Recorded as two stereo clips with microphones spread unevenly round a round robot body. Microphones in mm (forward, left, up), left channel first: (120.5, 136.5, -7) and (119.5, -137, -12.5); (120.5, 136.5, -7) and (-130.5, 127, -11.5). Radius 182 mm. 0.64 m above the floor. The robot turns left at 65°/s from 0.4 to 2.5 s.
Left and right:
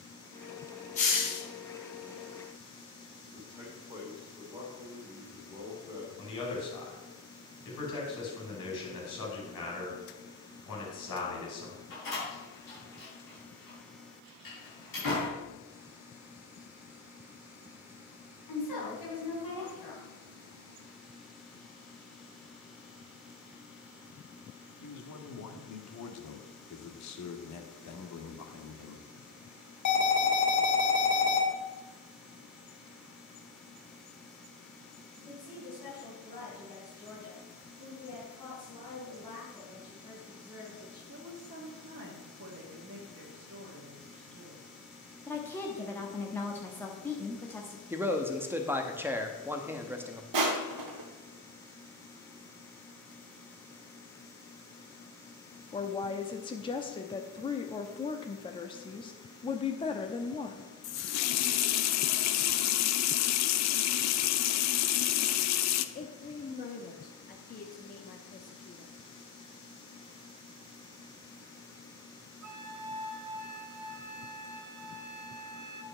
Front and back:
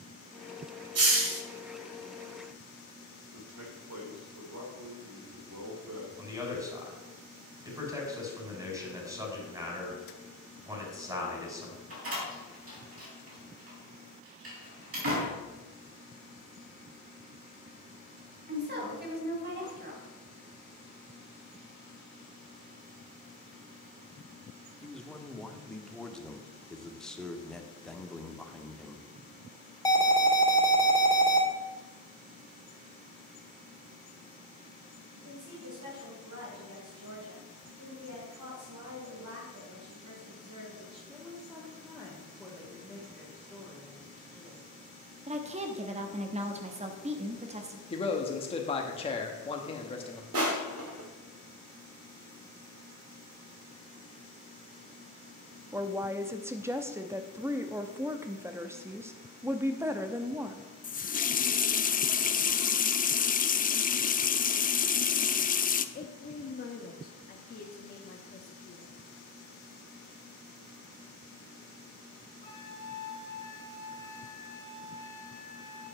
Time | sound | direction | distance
0.9 | a hiss | 165° left | 1.6 m
3.2 | a man speaking | 170° right | 2.5 m
6.2 | a man speaking | 110° left | 3 m
11.9 | a door slam | 150° left | 4.5 m
18.5 | a woman speaking | 130° left | 3.5 m
24.8 | a man speaking | 90° left | 1.3 m
29.9 | an alarm | 80° left | 2 m
35.2 | a woman speaking | 170° left | 3 m
41.1 | a woman speaking | 85° right | 1.3 m
45.3 | a woman speaking | 165° left | 0.9 m
47.9 | a man speaking | 25° right | 0.9 m
50.3 | crushing | 125° right | 0.8 m
55.7 | a woman speaking | 125° left | 0.6 m
60.8 | a running tap | 65° left | 0.7 m
66.0 | a woman speaking | 40° left | 1.0 m
72.4 | a flute | 70° right | 1.8 m